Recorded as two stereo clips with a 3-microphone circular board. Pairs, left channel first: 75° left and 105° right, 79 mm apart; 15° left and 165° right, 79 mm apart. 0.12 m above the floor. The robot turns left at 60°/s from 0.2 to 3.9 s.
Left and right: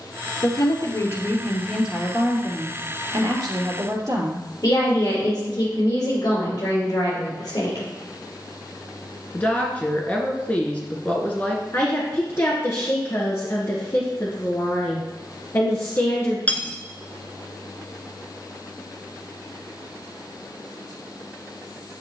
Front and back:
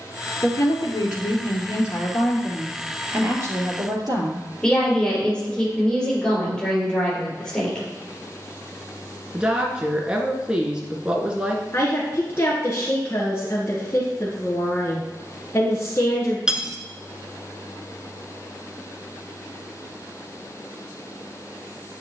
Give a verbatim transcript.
The tenants agreed to repaint the entire barn for me, and actually had the work done. The idea is to keep the music going during the driving of the stake. The doctor, ever pleased with what was like? I have picked out the shakos of the fifth of the line, and the standard...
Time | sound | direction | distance
0.4 | a woman speaking | 60° left | 2.5 m
4.6 | a woman speaking | 95° left | 3.5 m
9.3 | a woman speaking | 130° left | 1.3 m
11.7 | a woman speaking | 45° left | 1.5 m
16.5 | cutlery clinking | 125° left | 0.9 m